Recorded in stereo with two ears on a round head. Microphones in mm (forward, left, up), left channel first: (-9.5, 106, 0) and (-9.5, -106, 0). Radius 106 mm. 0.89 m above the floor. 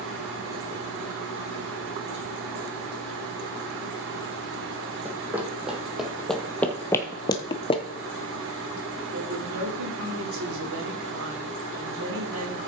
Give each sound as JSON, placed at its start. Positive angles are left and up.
{"t": 5.0, "sound": "running footsteps", "side_deg": -10, "distance_m": 1.6}
{"t": 9.1, "sound": "a woman speaking", "side_deg": -60, "distance_m": 2.5}